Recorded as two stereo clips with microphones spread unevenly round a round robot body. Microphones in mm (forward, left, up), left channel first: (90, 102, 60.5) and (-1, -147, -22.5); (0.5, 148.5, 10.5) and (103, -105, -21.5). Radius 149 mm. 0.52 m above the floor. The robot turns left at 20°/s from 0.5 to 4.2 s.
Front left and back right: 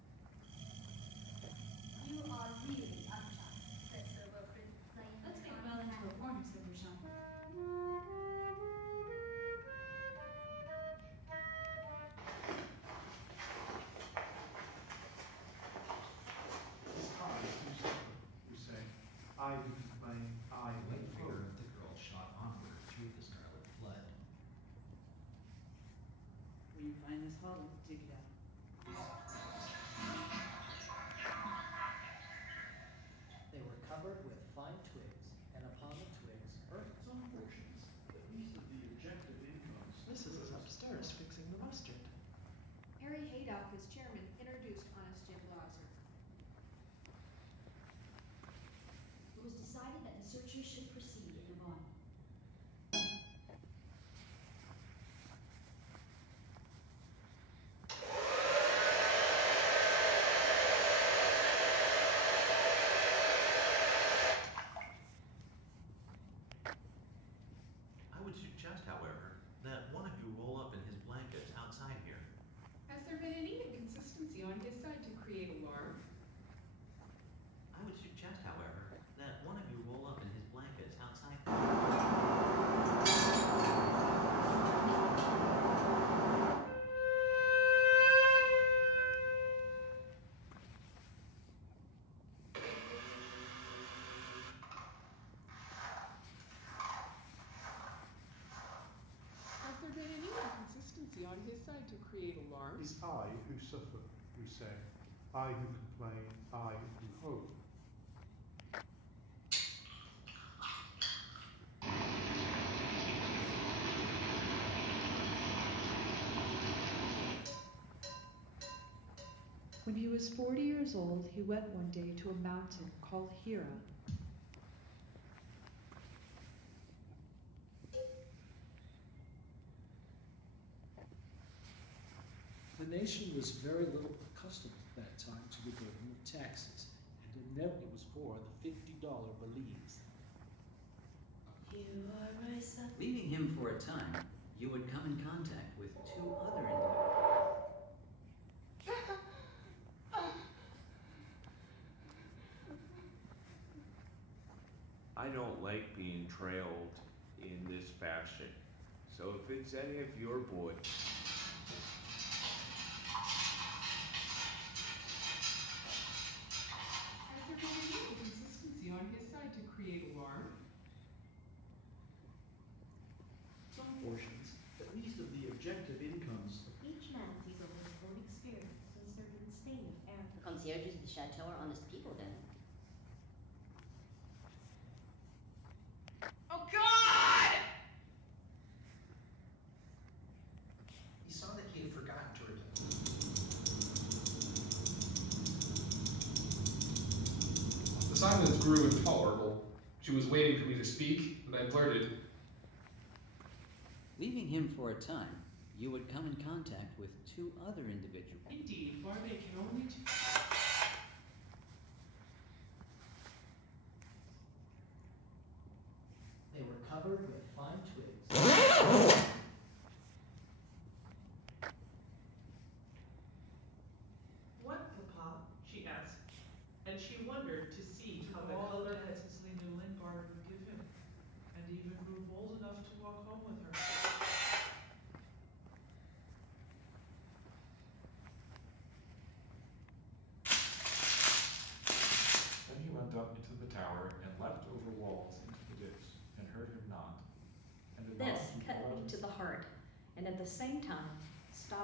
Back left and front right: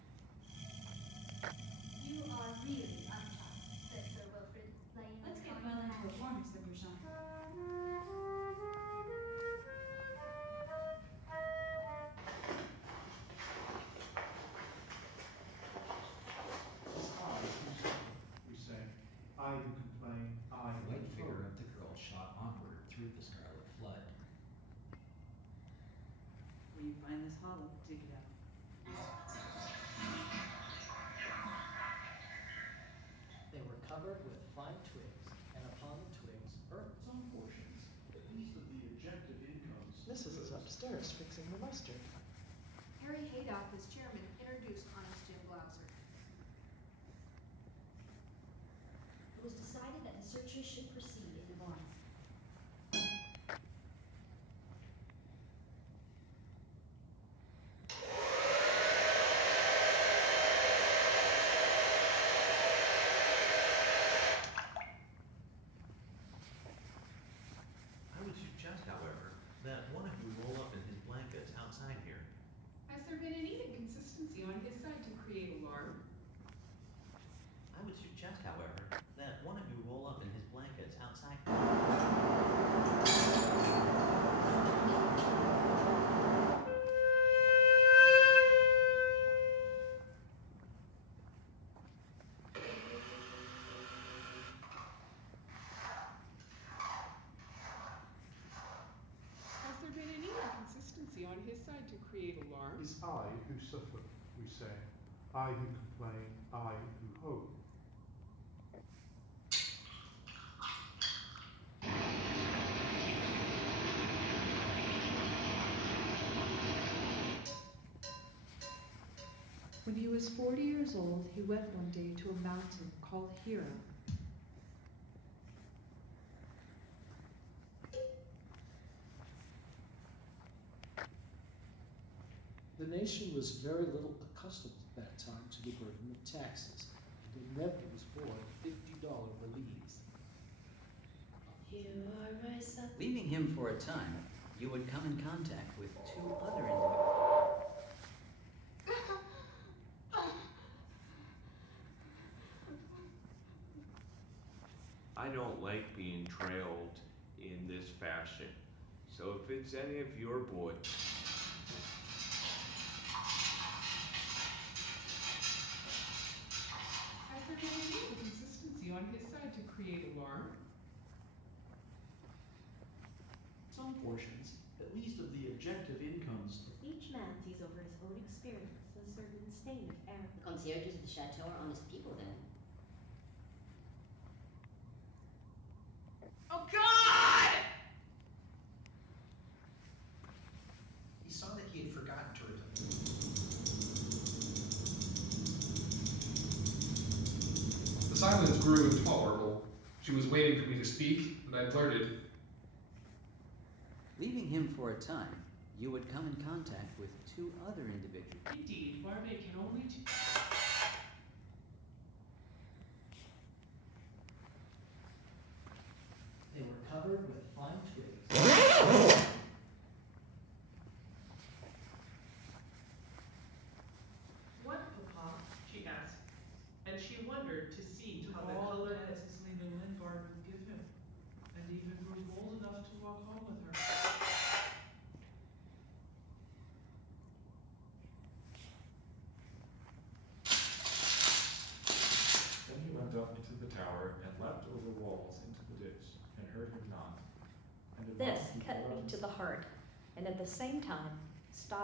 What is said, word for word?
You are really unchance, said Sir Wilfrid, playing Let's get well into a funk, said Rushine. This car is too simple, you say. I do complain. I The white figure hope. of the girl shot onward through the scarlet flood. When you find this hollow, dig it out. They were covered with fine twigs, and upon the twigs earth. Some portions, at least of the objective incomes. Missus is upstairs fixing the mustard. Harry Haydock, as chairman, introduced Honest Jim Blouser. It was decided that the searches should proceed in the barn. I would suggest, however, that one of you roll up in his blankets outside here. Has there been any inconsistency on his side to create alarm? I would suggest, however, that one of you roll up in his blankets outside. Has there been any inconsistency on his side to create alarm? It's I who suffer, you say. I who complain. I who hope. When he was forty years old, he went one day to a mountain called Hira. The nation was very little accustomed at that time to the burden of taxes, and it never was more than fifty dollar valise. Leaving him for a time, you would come in contact with two other individuals. I don't like being trailed in this fashion, so if it's any of your boys... Has there been any inconsistency on his side to create alarm? Some portions, at least of the objective incomes of... Each man sees over his own experience a certain stain of arrogance. The concierges of the chateau are honest people, then. Oh, God! He saw that he had forgotten to replace... The silence grew intolerable. She was waiting for me to speak, and I blurted. Leaving him for a time, you would come in contact with two other individuals. Indeed, Barbe can only... T- they were covered with fine twigs. What, Papa? She asked, and she wondered to see how the color had... Cicely Lynn Bard would give him, and even grew bold enough to walk home with her. Then he went up into the tower and leapt over walls into the ditch, and hurt him not. And this cut me to the heart, and at the same time stopped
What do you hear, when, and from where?
2.0 s a woman speaking: 15° right, 4 m; by 6.2 s 60° right, 4 m
5.2 s a woman speaking: 90° right, 3.5 m
7.0 s a flute: 155° right, 0.5 m
12.2 s footsteps: 95° right, 3 m; by 17.9 s 170° left, 1.9 m
16.9 s a man speaking: 115° right, 2.5 m
20.8 s a man speaking: 55° left, 2.5 m
26.7 s a woman speaking: 140° left, 1.1 m
28.9 s a toilet flushing: 110° right, 4 m
33.5 s a man speaking: 145° right, 1.5 m
37.0 s a man speaking: 75° right, 3 m
40.1 s a woman speaking: 35° left, 1.2 m
43.0 s a woman speaking: 140° left, 0.9 m
49.4 s a woman speaking: 120° left, 3 m
52.9 s a guitar: 75° right, 2.5 m
57.9 s a hair dryer: 75° right, 4 m
64.4 s a splash: 135° left, 0.5 m
68.1 s a man speaking: 115° right, 1.6 m
72.9 s a woman speaking: 75° right, 2 m
77.7 s a man speaking: 50° left, 1.9 m
81.5 s breaking glass: 75° right, 2.5 m
86.7 s a flute: 160° left, 0.7 m
92.5 s a blender: 115° right, 0.8 m
94.6 s a zipper: 125° right, 2.5 m
99.6 s a woman speaking: 15° right, 0.8 m
102.8 s a man speaking: 165° right, 1.0 m
109.5 s chewing: 60° right, 4.5 m
111.8 s boiling: 130° right, 3 m
117.5 s dishes clattering: 75° right, 4.5 m
119.9 s a woman speaking: 100° right, 0.8 m
124.1 s a thud: 110° left, 0.8 m
127.9 s a cowbell: 140° left, 1.3 m
132.8 s a man speaking: 45° left, 0.8 m
137.8 s a man speaking: 90° right, 0.8 m
141.5 s singing: 50° left, 1.5 m
143.0 s a man speaking: 20° left, 1.5 m
146.0 s a whoosh: 130° right, 1.1 m
148.9 s a gasp: 155° left, 0.5 m
155.2 s a man speaking: 145° right, 0.8 m
160.8 s dripping: 100° right, 4.5 m
167.3 s a woman speaking: 60° left, 3 m
173.7 s a man speaking: 135° left, 1.1 m
176.8 s a woman speaking: 50° left, 1.1 m
180.4 s a woman speaking: 175° left, 1.0 m
186.5 s a shout: 85° left, 0.9 m
191.2 s a man speaking: 75° left, 3 m
192.7 s ticking: 120° right, 0.8 m
198.1 s a man speaking: 100° right, 3 m
204.2 s a man speaking: 15° right, 0.7 m
208.5 s a woman speaking: 50° right, 3.5 m
210.1 s a camera shutter: 115° right, 0.8 m
216.5 s a man speaking: 90° right, 4.5 m
218.3 s a zipper: straight ahead, 0.6 m
224.6 s a woman speaking: 90° right, 5 m
228.1 s a woman speaking: 100° right, 4 m
233.7 s a camera shutter: 175° left, 1.2 m
240.4 s crumpling: 45° right, 0.9 m
242.7 s a man speaking: 115° right, 2.5 m
248.2 s a woman speaking: 10° left, 1.4 m